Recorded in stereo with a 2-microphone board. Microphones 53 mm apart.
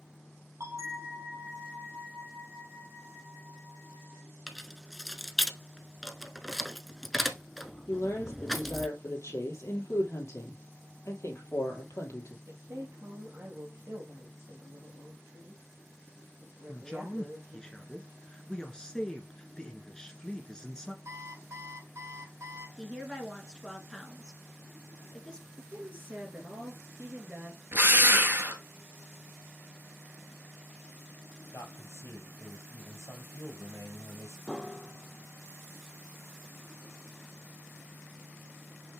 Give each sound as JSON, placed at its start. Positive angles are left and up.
{"t": 0.6, "sound": "a bell", "side_deg": -65, "distance_m": 2.5}
{"t": 4.5, "sound": "keys jangling", "side_deg": 5, "distance_m": 0.8}
{"t": 7.9, "sound": "a woman speaking", "side_deg": 65, "distance_m": 2.5}
{"t": 12.5, "sound": "a woman speaking", "side_deg": -60, "distance_m": 2.5}
{"t": 16.7, "sound": "a man speaking", "side_deg": 10, "distance_m": 1.2}
{"t": 21.1, "sound": "an alarm clock", "side_deg": -70, "distance_m": 1.9}
{"t": 22.8, "sound": "a woman speaking", "side_deg": 15, "distance_m": 1.4}
{"t": 25.6, "sound": "a woman speaking", "side_deg": -40, "distance_m": 2.0}
{"t": 27.7, "sound": "a drill", "side_deg": -45, "distance_m": 1.4}
{"t": 31.5, "sound": "a man speaking", "side_deg": 65, "distance_m": 3.0}
{"t": 34.5, "sound": "a piano", "side_deg": 15, "distance_m": 2.0}